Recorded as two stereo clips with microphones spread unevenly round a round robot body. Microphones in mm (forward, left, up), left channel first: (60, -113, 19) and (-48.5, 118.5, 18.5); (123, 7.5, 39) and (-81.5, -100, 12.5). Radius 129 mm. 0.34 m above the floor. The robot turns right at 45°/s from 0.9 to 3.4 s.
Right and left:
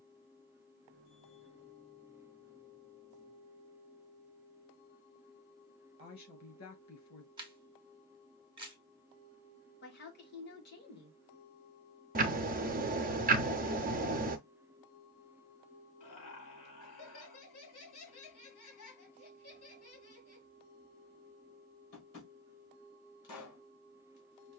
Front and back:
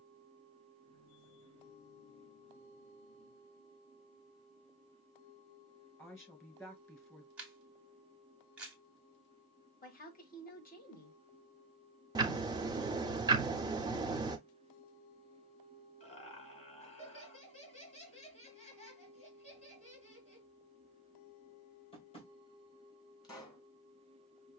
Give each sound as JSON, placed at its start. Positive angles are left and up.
{"t": 6.0, "sound": "a woman speaking", "azimuth_deg": -55, "distance_m": 2.5}
{"t": 7.4, "sound": "a camera shutter", "azimuth_deg": 150, "distance_m": 1.6}
{"t": 9.8, "sound": "a woman speaking", "azimuth_deg": -25, "distance_m": 1.7}
{"t": 12.2, "sound": "ticking", "azimuth_deg": 155, "distance_m": 0.7}
{"t": 16.0, "sound": "laughter", "azimuth_deg": -35, "distance_m": 4.0}
{"t": 21.9, "sound": "tapping", "azimuth_deg": -40, "distance_m": 2.0}
{"t": 23.2, "sound": "a pop", "azimuth_deg": -45, "distance_m": 2.5}